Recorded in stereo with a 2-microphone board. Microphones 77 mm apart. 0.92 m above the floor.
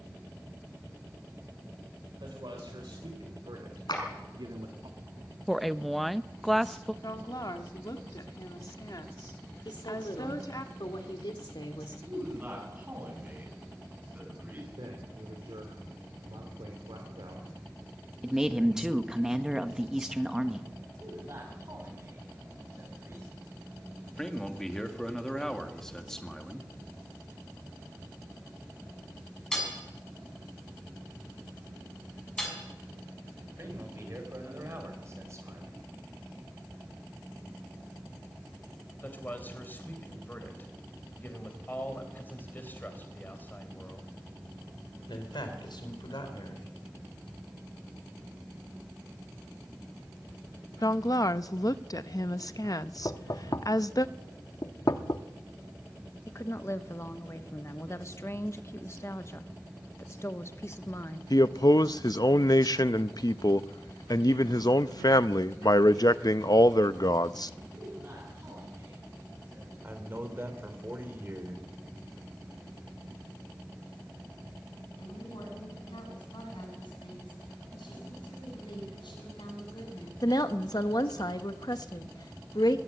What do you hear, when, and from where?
2.2 s a man speaking: 75° right (ahead or behind), 5 m; by 4.9 s 65° right (ahead or behind), 2.5 m
3.9 s a clap: 65° left (ahead or behind), 6.5 m
5.5 s a woman speaking: centre (ahead or behind), 0.6 m
7.0 s a woman speaking: 55° left (ahead or behind), 2 m
9.7 s a woman speaking: 75° left (ahead or behind), 2.5 m
12.1 s a man speaking: 25° right (ahead or behind), 9.5 m
14.8 s a man speaking: 75° right (ahead or behind), 3.5 m
18.2 s a man speaking: 5° right (ahead or behind), 1.4 m
21.0 s a man speaking: 45° right (ahead or behind), 5 m
24.2 s a man speaking: 5° left (ahead or behind), 2 m
29.5 s hammering: 5° left (ahead or behind), 6 m
33.6 s a man speaking: 40° right (ahead or behind), 5 m
39.0 s a man speaking: 25° left (ahead or behind), 3.5 m
45.1 s a man speaking: 75° left (ahead or behind), 4 m
50.8 s a woman speaking: 50° left (ahead or behind), 0.6 m
53.0 s knocking: 55° left (ahead or behind), 0.9 m
56.3 s a woman speaking: 35° left (ahead or behind), 1.0 m
61.3 s a man speaking: 60° left (ahead or behind), 0.6 m
67.7 s a man speaking: 30° right (ahead or behind), 9 m
69.8 s a man speaking: 30° right (ahead or behind), 3.5 m
75.0 s a woman speaking: 85° left, 9 m
80.2 s a woman speaking: 60° left (ahead or behind), 1.1 m